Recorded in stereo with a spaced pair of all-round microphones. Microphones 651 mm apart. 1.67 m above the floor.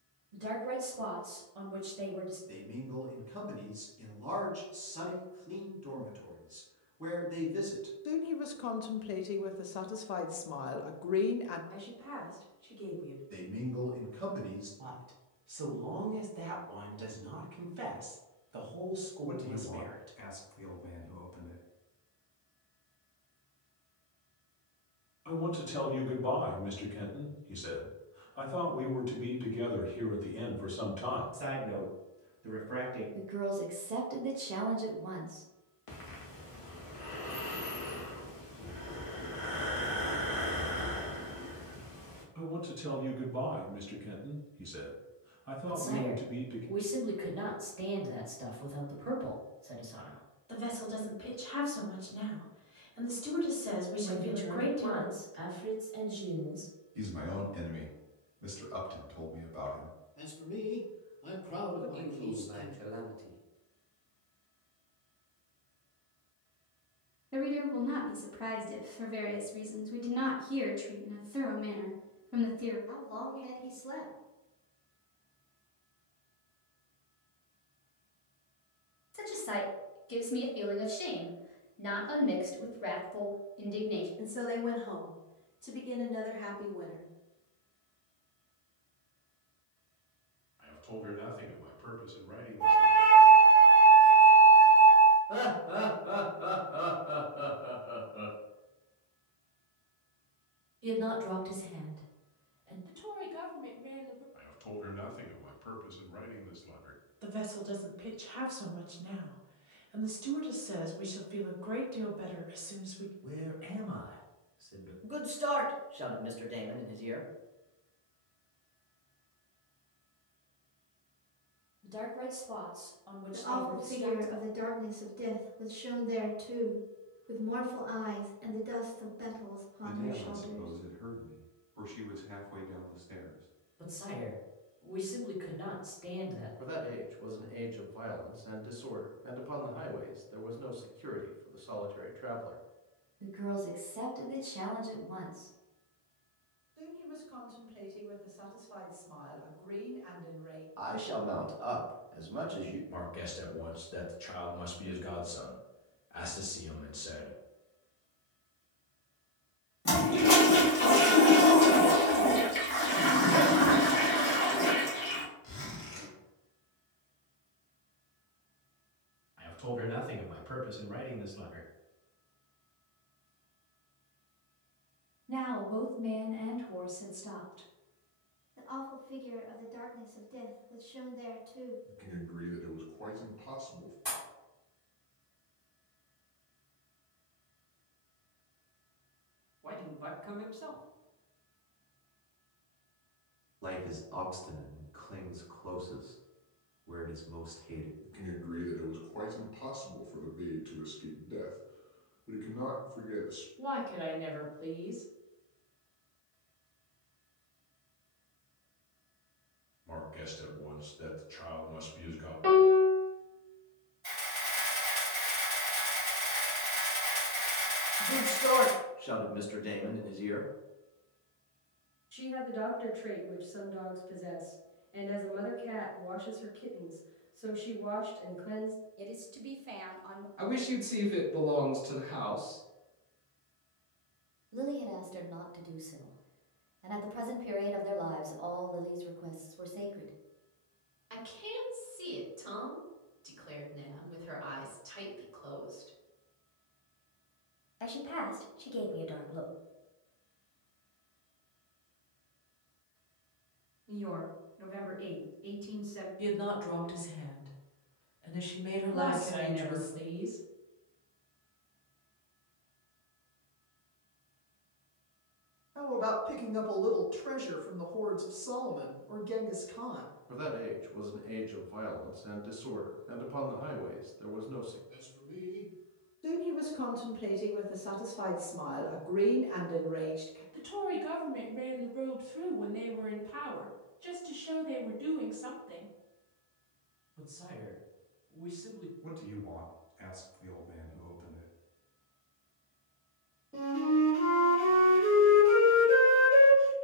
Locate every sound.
0.3 s a woman speaking: 80° right, 0.8 m
2.5 s a man speaking: 10° right (ahead or behind), 1.0 m
8.1 s a woman speaking: 85° left, 0.5 m
11.7 s a woman speaking: 80° right, 1.4 m
13.3 s a man speaking: 60° right (ahead or behind), 0.8 m
14.8 s a woman speaking: 50° right (ahead or behind), 0.8 m
19.2 s a man speaking: 75° left (ahead or behind), 1.0 m
25.2 s a man speaking: 10° left (ahead or behind), 1.1 m
31.3 s a man speaking: 80° right, 1.4 m
33.1 s a woman speaking: 85° right, 0.6 m
35.9 s breathing: 55° left (ahead or behind), 0.7 m
42.4 s a man speaking: 25° right (ahead or behind), 1.1 m
45.7 s a man speaking: 75° right (ahead or behind), 1.3 m
50.5 s a woman speaking: 10° right (ahead or behind), 1.2 m
54.0 s a woman speaking: 80° right, 1.3 m
57.0 s a man speaking: 55° right (ahead or behind), 1.1 m
60.2 s a man speaking: 10° left (ahead or behind), 0.7 m
61.8 s a man speaking: 60° right (ahead or behind), 0.7 m
67.3 s a woman speaking: 5° right (ahead or behind), 0.8 m
72.9 s a woman speaking: 25° left (ahead or behind), 0.7 m
79.1 s a woman speaking: 30° left (ahead or behind), 0.7 m
84.2 s a woman speaking: 15° left (ahead or behind), 1.1 m
90.6 s a man speaking: 5° left (ahead or behind), 1.3 m
92.6 s a flute: 15° right (ahead or behind), 1.4 m
95.3 s laughter: 5° left (ahead or behind), 1.3 m
100.8 s a woman speaking: 75° right (ahead or behind), 1.3 m
102.8 s a woman speaking: 5° right (ahead or behind), 0.8 m
104.3 s a man speaking: 55° left (ahead or behind), 0.7 m
107.2 s a woman speaking: 80° right, 0.8 m
113.2 s a man speaking: 70° right (ahead or behind), 1.0 m
115.0 s a man speaking: 10° right (ahead or behind), 0.6 m
121.8 s a woman speaking: 5° right (ahead or behind), 0.8 m
123.3 s a woman speaking: 15° right (ahead or behind), 0.7 m
129.8 s a man speaking: 60° right (ahead or behind), 1.2 m
133.8 s a man speaking: centre (ahead or behind), 1.1 m
136.6 s a man speaking: 35° right (ahead or behind), 0.6 m
143.2 s a woman speaking: 80° right, 1.4 m
146.8 s a woman speaking: 65° right (ahead or behind), 1.2 m
150.8 s a man speaking: 80° right, 0.7 m
152.9 s a man speaking: 75° left (ahead or behind), 0.6 m
159.8 s a toilet flushing: 30° left (ahead or behind), 0.8 m
165.4 s a zipper: 55° left (ahead or behind), 0.8 m
169.4 s a man speaking: 40° right (ahead or behind), 1.2 m
175.3 s a woman speaking: 30° right (ahead or behind), 0.8 m
178.6 s a woman speaking: 35° right (ahead or behind), 0.8 m
181.8 s a man speaking: 10° left (ahead or behind), 0.8 m
184.1 s a pop: 35° right (ahead or behind), 1.4 m
189.6 s a man speaking: 35° right (ahead or behind), 0.7 m
193.6 s a man speaking: 85° right, 1.2 m
198.0 s a man speaking: 10° left (ahead or behind), 1.1 m
203.6 s a woman speaking: 5° right (ahead or behind), 1.0 m
209.8 s a man speaking: 5° left (ahead or behind), 1.2 m
212.4 s a piano: 55° right (ahead or behind), 0.8 m
214.0 s a camera shutter: 35° right (ahead or behind), 1.6 m
218.0 s a man speaking: 15° left (ahead or behind), 0.7 m
222.1 s a woman speaking: 20° right (ahead or behind), 1.0 m
229.0 s a woman speaking: 75° right (ahead or behind), 0.7 m
230.4 s a man speaking: 65° right (ahead or behind), 1.3 m
234.5 s a woman speaking: 55° right (ahead or behind), 0.6 m
241.1 s a woman speaking: 65° right (ahead or behind), 1.2 m
247.8 s a woman speaking: 45° left (ahead or behind), 0.7 m
253.9 s a woman speaking: 80° right, 1.4 m
256.2 s a woman speaking: 45° left (ahead or behind), 0.8 m
258.9 s a woman speaking: 75° right (ahead or behind), 1.4 m
265.8 s a woman speaking: 85° right, 1.2 m
270.3 s a man speaking: 30° right (ahead or behind), 0.6 m
274.9 s a man speaking: 65° right (ahead or behind), 1.1 m
276.2 s a woman speaking: 15° left (ahead or behind), 1.2 m
280.5 s a woman speaking: 50° right (ahead or behind), 0.7 m
287.2 s a man speaking: centre (ahead or behind), 1.3 m
289.0 s a man speaking: 20° right (ahead or behind), 1.1 m
293.5 s a flute: 10° right (ahead or behind), 1.3 m